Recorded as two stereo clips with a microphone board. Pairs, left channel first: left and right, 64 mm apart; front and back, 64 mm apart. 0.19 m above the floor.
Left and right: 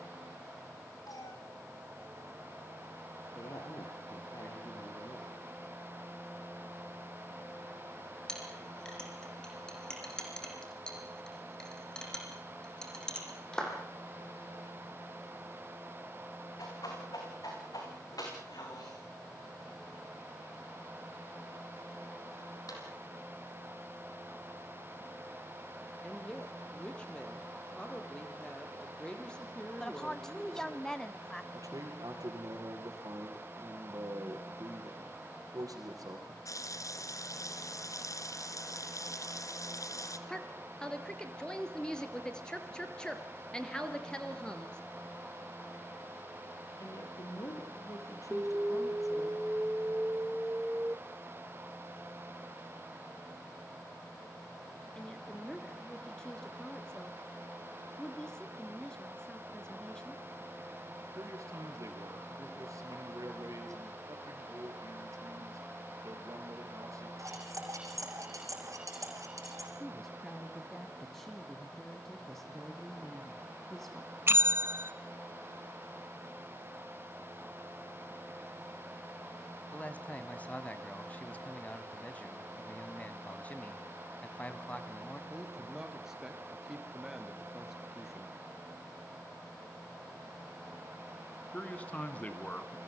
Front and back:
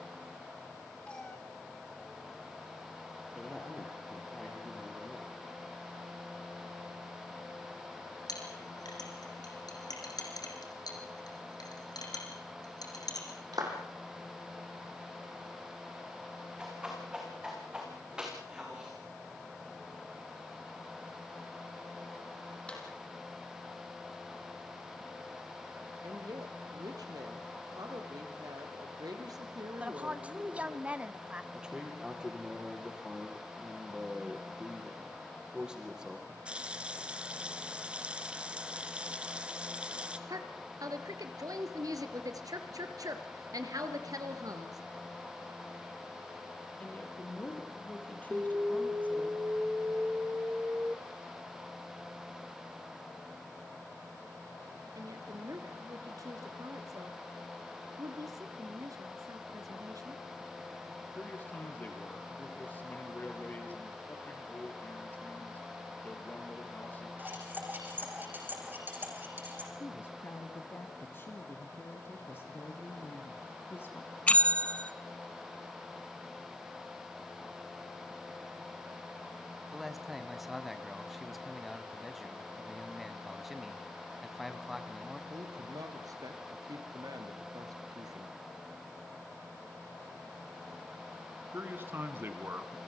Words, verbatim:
But upon two young men in the platform. A trait after the manner defined in the breathing forces itself. Hark! How the cricket joins the music with its chirp, chirp, chirp, and how the kettle hums. And yet the music makes it choose to hum its own. And yet the music makes it choose to hum itself. Would they sit in years of self-preservation? Curious times they were, with the swinging railways and the puffing old iron trains, the rum-rolled houses. He was proud of the fact that she inherited his lordly manner, his father. The last time I saw that girl, she was coming out of the bedroom of a young man called Jimmy at five o'clock in the morning. One could not expect a fifth command of the Constitution. Curious times they were.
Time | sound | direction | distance
1.1 | a cat meowing | 75° left | 5 m
3.4 | a man speaking | 85° left | 5.5 m
8.3 | a clink | 15° left | 5 m
13.5 | a clap | 170° left | 5.5 m
16.6 | a whoosh | 100° left | 7.5 m
22.7 | a clap | 75° left | 7 m
26.0 | a woman speaking | 165° left | 4.5 m
29.8 | a woman speaking | 150° left | 1.0 m
31.5 | a man speaking | 105° right | 5.5 m
36.5 | a running tap | 110° left | 1.7 m
40.3 | a woman speaking | 165° left | 3 m
46.8 | a woman speaking | 65° left | 6 m
48.3 | an alarm | 130° right | 0.7 m
55.0 | a woman speaking | 165° left | 3 m
61.1 | a man speaking | 65° right | 4.5 m
67.2 | cutlery clinking | 120° right | 6.5 m
69.8 | a woman speaking | 10° left | 1.8 m
74.3 | a bell | 60° right | 0.8 m
79.7 | a man speaking | 95° left | 1.5 m
85.3 | a man speaking | 170° right | 3.5 m
91.5 | a man speaking | 145° left | 2 m